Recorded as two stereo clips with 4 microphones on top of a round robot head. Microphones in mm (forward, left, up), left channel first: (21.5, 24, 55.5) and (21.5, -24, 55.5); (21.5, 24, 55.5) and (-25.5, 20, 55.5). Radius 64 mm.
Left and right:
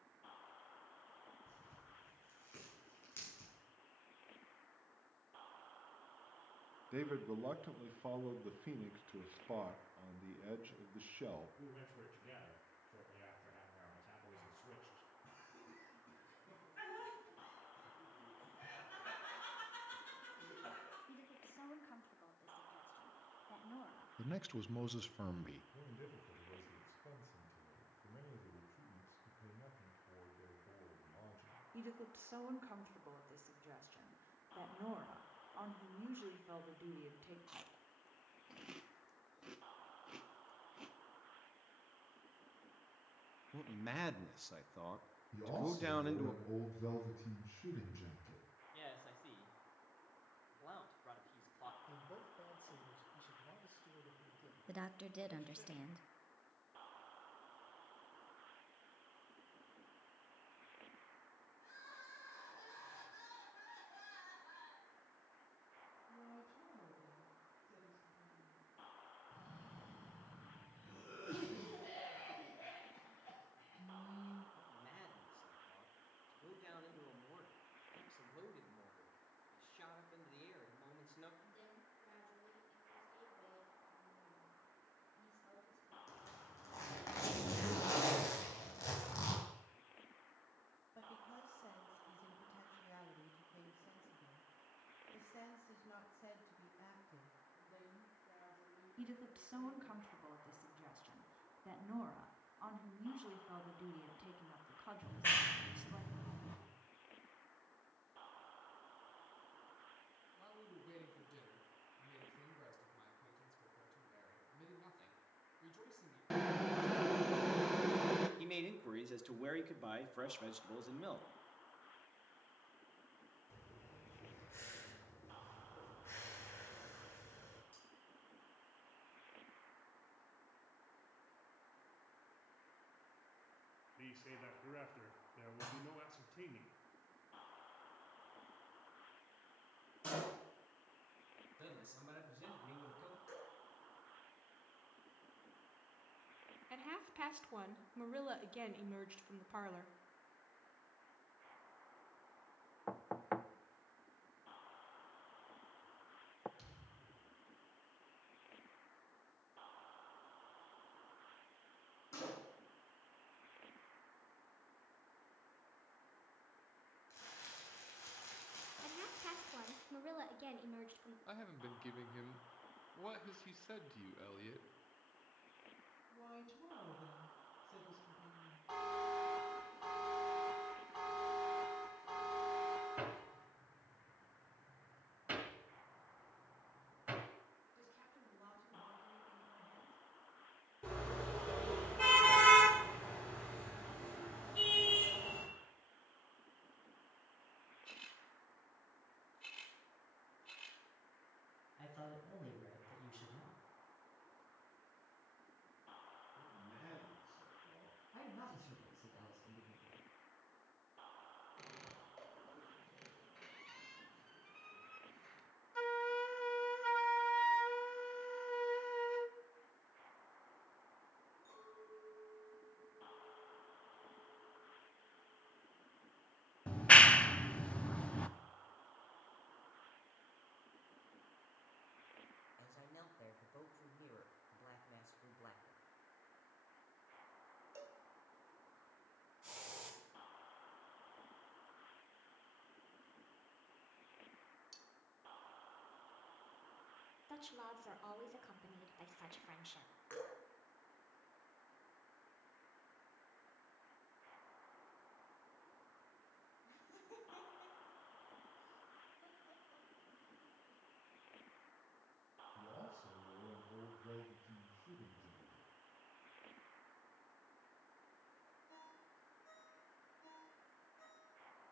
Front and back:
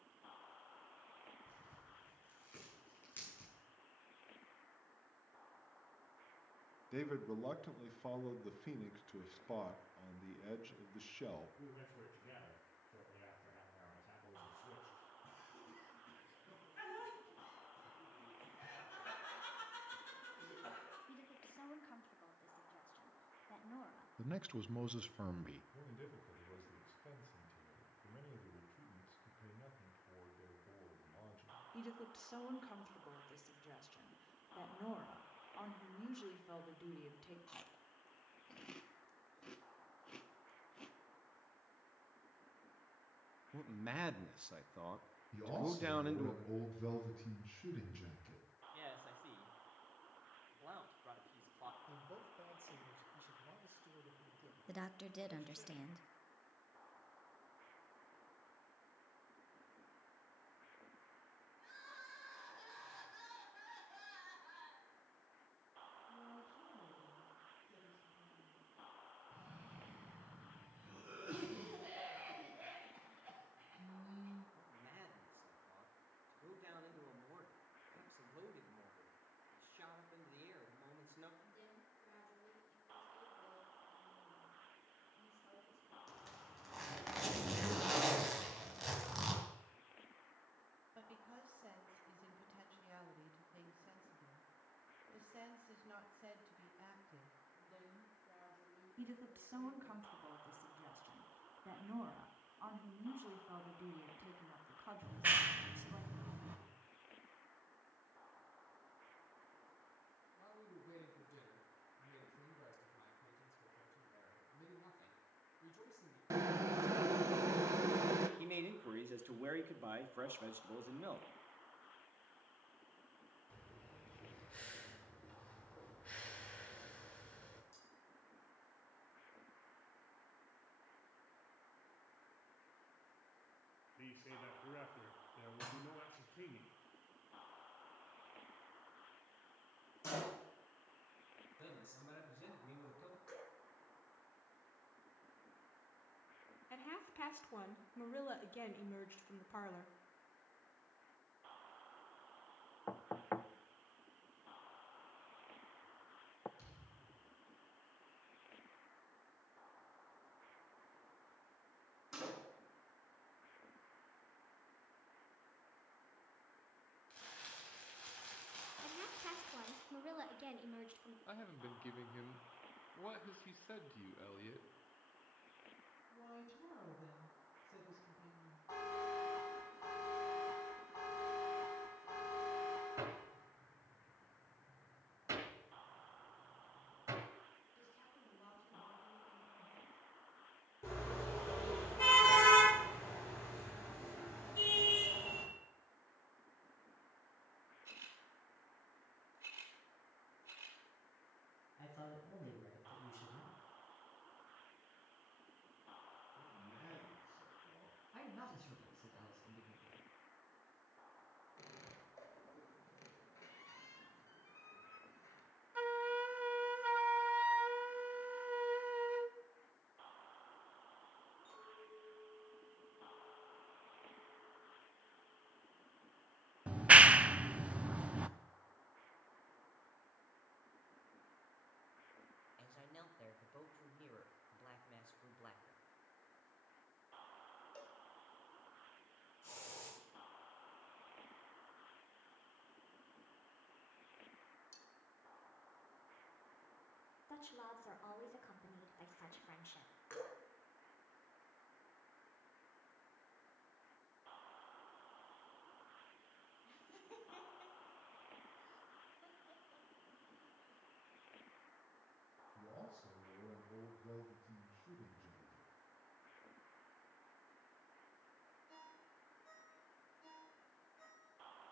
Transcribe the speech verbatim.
David reluctantly followed the phoenix to a spot on the edge of the shell. We went to it together shortly after having our metabolism switched. Peter gets so uncomfortable at this suggestion that Nora... The next was Moses Firmby. More difficult was the expense entailed. For many of the retreatants could pay nothing toward their board and lodging. Edith looked so uncomfortable at this suggestion that Nora, on whom usually fell the duty of taking... What madness, I thought. He to also go down into an old velveteen shooting jacket. Yes, I see. Blount brought a piece of cloth. Being both bad singers, you should want to steward if you did. The doctor did understand. Go down into a mortar, perhaps a loaded mortar, shot up into the air at a moment's notice. Then, gradually, it was overlaid on the moon. He felt his But because sense is in potentiality to things sensible, the sense is not said to be active. Then, gradually... Edith looked so uncomfortable at this suggestion that Nora, on whom usually fell the duty of taking up the cudgels, exclaimed. While we were waiting for dinner, I made a clean breast of my acquaintance with Doctor Mary, omitting nothing, rejoicing the... He made inquiries as to where he could buy fresh vegetables and milk. Please say that hereafter there will be no ascertaining. Suddenly somebody presented me with a cup of... At half past one, Marilla again emerged from the parlor. Marilla again emerged from... I haven't been giving him... What has he said to you, Elliot? Why, tomorrow, then, said his companion. Does Captain Watson want anything in your hands? I thought it only right that you should know. What madness, I thought. I am not a servant, said Alice indignantly. As I knelt there, the boat drew nearer, the black mass grew blacker. Such loves are always accompanied by such friendship. He also wore an old velveteen shooting jacket.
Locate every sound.
1.5 s tearing paper: 50° left, 7 m
6.9 s a man speaking: 65° right, 1.2 m
11.6 s a man speaking: 20° left, 6 m
15.2 s laughter: 40° left, 9.5 m
21.1 s a woman speaking: 55° left, 1.8 m
24.2 s a man speaking: straight behind, 0.6 m
25.7 s a man speaking: 65° left, 2.5 m
31.7 s a woman speaking: 70° right, 1.7 m
37.5 s chewing: 35° right, 1.1 m
43.5 s a man speaking: 175° right, 0.7 m
45.3 s a man speaking: 80° left, 6.5 m
48.7 s a man speaking: 150° left, 1.9 m
51.9 s a man speaking: 150° left, 1.9 m
54.7 s a woman speaking: 100° right, 0.9 m
61.6 s crying: 85° left, 7 m
66.1 s a woman speaking: 65° left, 5.5 m
69.3 s a cough: 130° left, 3.5 m
74.5 s a man speaking: 155° left, 2 m
81.4 s a woman speaking: 25° left, 9 m
86.1 s a zipper: 95° left, 3.5 m
91.0 s a woman speaking: 130° left, 3 m
97.5 s a woman speaking: 85° left, 2.5 m
99.0 s a woman speaking: 150° right, 2.0 m
105.0 s a clap: 135° left, 3 m
110.4 s a man speaking: 10° left, 4.5 m
116.3 s boiling: 175° right, 0.8 m
118.4 s a man speaking: 165° right, 1.4 m
123.5 s breathing: 65° left, 2 m
127.7 s cutlery clinking: 35° left, 9 m
134.0 s a man speaking: 20° left, 1.7 m
135.6 s dishes clattering: 75° left, 6.5 m
140.0 s a door slam: 30° left, 9 m
141.6 s a man speaking: 30° right, 4.5 m
143.3 s dripping: 75° left, 10 m
146.7 s a woman speaking: 30° right, 1.4 m
152.9 s knocking: 20° left, 0.6 m
156.6 s a thud: 5° right, 6 m
162.1 s a door slam: 105° left, 5 m
167.1 s crumpling: 70° left, 4.5 m
168.8 s a woman speaking: 125° right, 1.5 m
171.3 s a man speaking: 30° left, 1.2 m
176.1 s a woman speaking: 15° left, 7 m
178.7 s a buzzer: 5° right, 3.5 m
183.0 s hammering: 155° right, 1.7 m
187.8 s a woman speaking: 30° right, 4 m
190.8 s a car horn: 25° left, 10 m
197.8 s a camera shutter: 160° left, 4 m
201.8 s a man speaking: 25° left, 4.5 m
206.4 s a man speaking: 10° left, 7.5 m
208.1 s a man speaking: 80° left, 6 m
211.6 s a squeak: 10° left, 1.4 m
215.8 s a flute: 150° left, 1.1 m
221.4 s a clink: 70° left, 9.5 m
226.7 s a clap: 140° left, 0.7 m
232.6 s a man speaking: 70° left, 2 m
237.8 s a cowbell: 55° right, 1.9 m
239.4 s a hiss: 15° right, 5.5 m
244.7 s cutlery clinking: straight ahead, 2 m
247.3 s a woman speaking: straight ahead, 2.5 m
250.1 s dripping: 45° left, 5 m
256.6 s laughter: 70° left, 3.5 m
262.6 s a man speaking: 55° left, 9.5 m
268.7 s a ringtone: 80° left, 8 m